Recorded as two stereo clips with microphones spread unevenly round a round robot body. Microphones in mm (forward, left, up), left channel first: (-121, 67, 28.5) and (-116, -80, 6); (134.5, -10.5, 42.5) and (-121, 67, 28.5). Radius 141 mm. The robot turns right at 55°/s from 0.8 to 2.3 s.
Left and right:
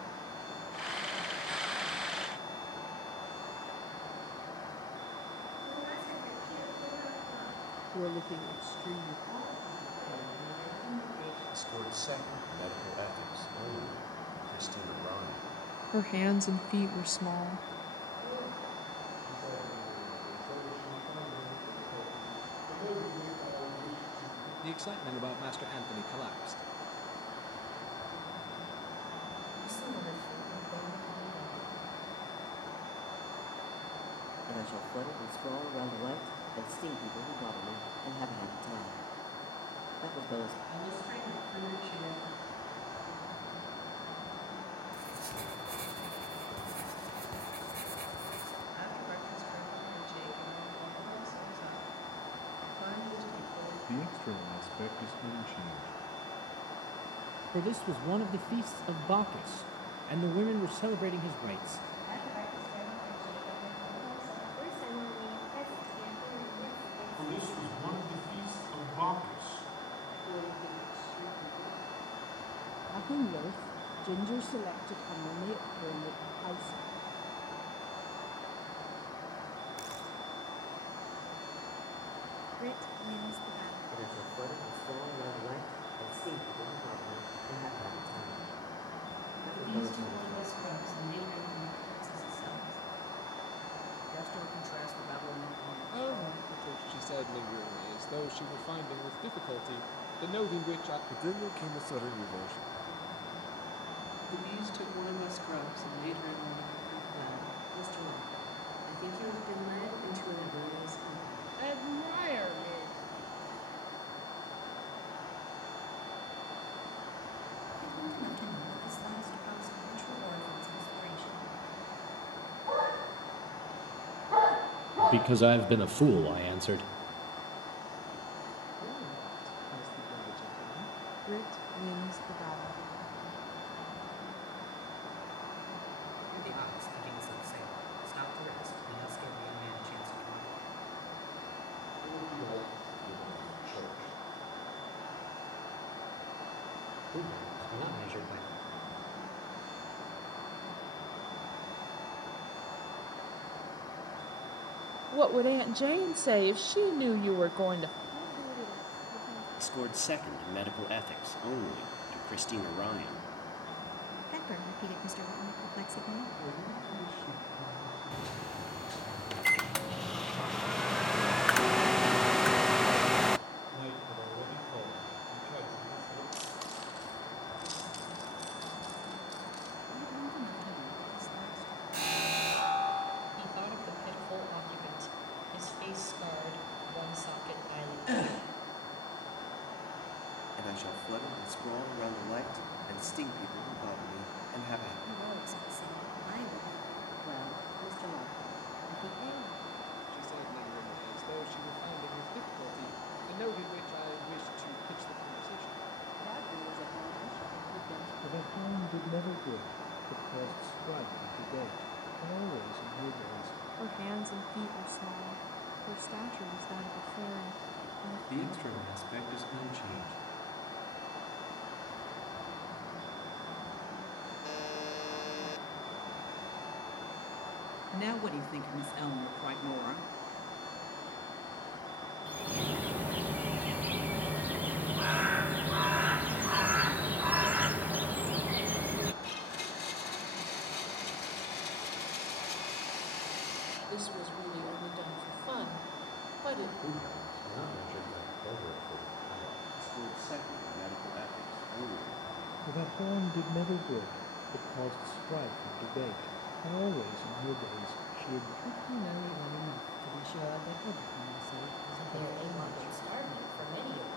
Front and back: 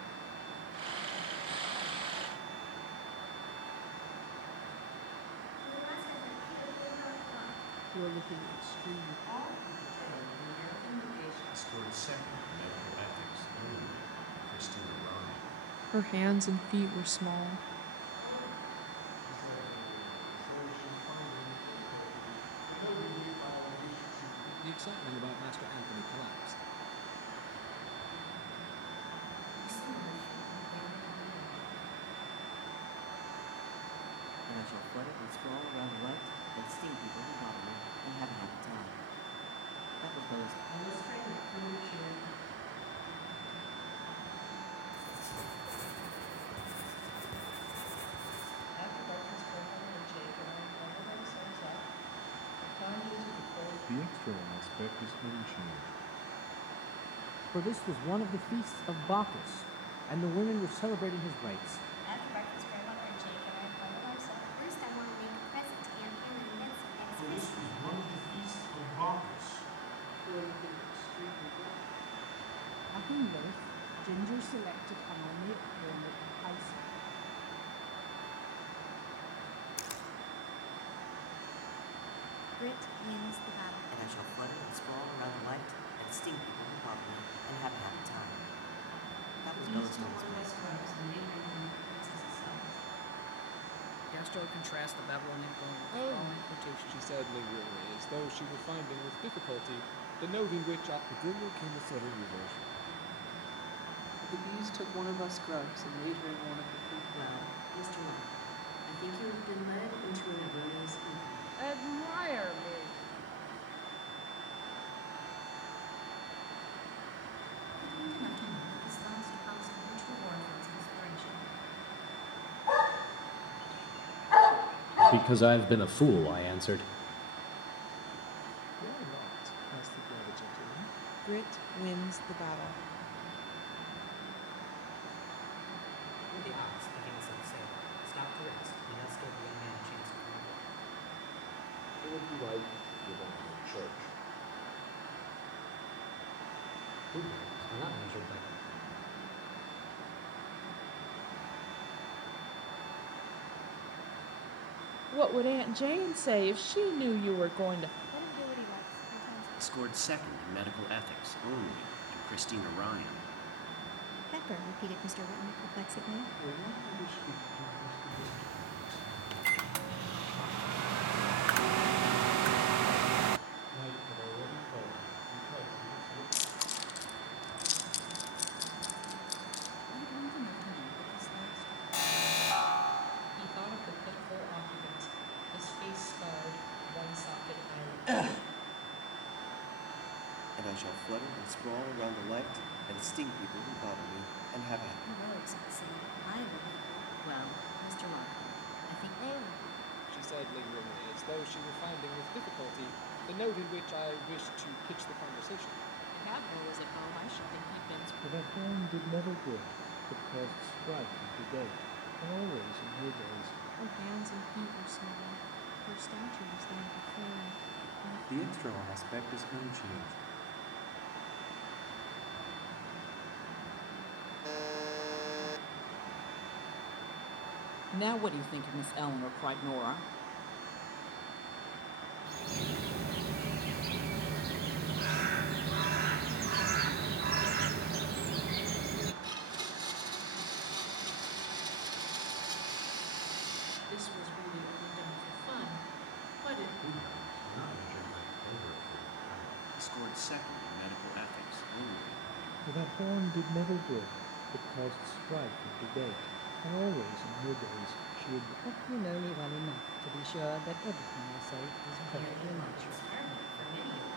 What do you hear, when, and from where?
5.6 s a woman speaking: 55° right, 6.5 m
7.9 s a woman speaking: 170° left, 0.9 m
9.3 s a woman speaking: 5° right, 7 m
11.5 s a man speaking: 150° right, 4.5 m
15.9 s a woman speaking: 115° left, 0.8 m
18.2 s a man speaking: 30° right, 4.5 m
24.6 s a man speaking: 165° right, 1.3 m
29.6 s a woman speaking: 155° left, 5.5 m
34.5 s a man speaking: 155° left, 1.3 m
40.7 s a woman speaking: 80° right, 7 m
44.9 s writing: 100° right, 2.5 m
48.7 s a woman speaking: 85° right, 5 m
53.9 s a man speaking: 110° left, 1.2 m
57.5 s a man speaking: 100° right, 0.6 m
62.0 s a woman speaking: 5° right, 6 m
64.6 s a woman speaking: 5° left, 3.5 m
67.2 s a man speaking: 170° right, 9 m
70.3 s a woman speaking: 110° left, 2.5 m
72.9 s a woman speaking: 150° left, 0.9 m
79.8 s a finger snap: straight ahead, 3 m
82.6 s a woman speaking: 60° right, 1.2 m
83.9 s a man speaking: 5° right, 2.5 m
89.5 s a woman speaking: 135° left, 9 m
94.1 s a man speaking: 20° left, 1.0 m
95.9 s a man speaking: 125° left, 0.8 m
101.1 s a man speaking: 170° right, 0.5 m
104.2 s a woman speaking: 85° left, 2.5 m
107.1 s a woman speaking: 65° right, 3 m
111.6 s a woman speaking: 110° right, 2 m
117.8 s a woman speaking: 115° left, 6 m
122.7 s a dog barking: 10° right, 2.5 m
125.0 s a man speaking: 90° right, 0.9 m
128.8 s a man speaking: 25° left, 1.3 m
131.2 s a woman speaking: 30° left, 0.5 m
136.3 s a man speaking: 80° right, 3 m
142.0 s a man speaking: 80° left, 3 m
147.1 s a man speaking: 125° right, 4 m
155.1 s a woman speaking: 130° right, 0.7 m
158.1 s a woman speaking: 10° right, 0.7 m
159.6 s a man speaking: 135° left, 1.6 m
164.3 s a woman speaking: 105° left, 1.4 m
166.4 s a man speaking: 45° left, 3 m
168.1 s a microwave: straight behind, 0.5 m
173.7 s a man speaking: 125° right, 4.5 m
176.3 s chewing: 5° left, 1.4 m
179.9 s a woman speaking: 75° right, 1.6 m
181.9 s an alarm: 35° right, 8.5 m
183.4 s a woman speaking: 130° right, 4 m
188.1 s a gasp: 75° left, 3.5 m
190.6 s a man speaking: 100° left, 2 m
195.1 s a woman speaking: 70° right, 1.4 m
197.2 s a woman speaking: 15° left, 2 m
199.2 s a man speaking: 45° left, 1.2 m
206.1 s a woman speaking: 10° left, 1.2 m
208.2 s a man speaking: 105° left, 0.9 m
213.8 s a woman speaking: 160° right, 1.2 m
218.3 s a man speaking: 85° left, 2.5 m
224.4 s a buzzer: 90° left, 0.6 m
227.9 s a woman speaking: 55° left, 1.2 m
232.3 s a bird: 155° right, 0.8 m
239.2 s a blender: 90° left, 3 m
243.9 s a woman speaking: 145° right, 3 m
246.8 s a man speaking: 145° left, 3.5 m
249.8 s a man speaking: 5° left, 1.9 m
252.7 s a man speaking: 115° left, 0.9 m
258.6 s a man speaking: 70° left, 0.9 m
262.0 s a woman speaking: 150° right, 5.5 m